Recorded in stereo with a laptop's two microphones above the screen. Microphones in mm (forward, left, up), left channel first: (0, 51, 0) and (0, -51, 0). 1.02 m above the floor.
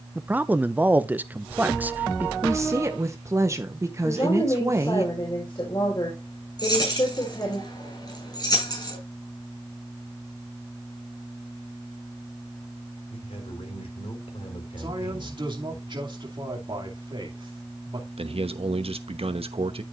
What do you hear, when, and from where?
0.1 s a man speaking: 15° right (ahead or behind), 0.6 m
2.4 s a woman speaking: 30° right (ahead or behind), 0.8 m
4.0 s a woman speaking: 45° left (ahead or behind), 3.5 m
6.6 s keys jangling: 45° left (ahead or behind), 6.5 m
13.1 s a man speaking: 70° left (ahead or behind), 3 m
14.8 s a man speaking: 50° right (ahead or behind), 2.5 m
18.2 s a man speaking: 70° right (ahead or behind), 1.0 m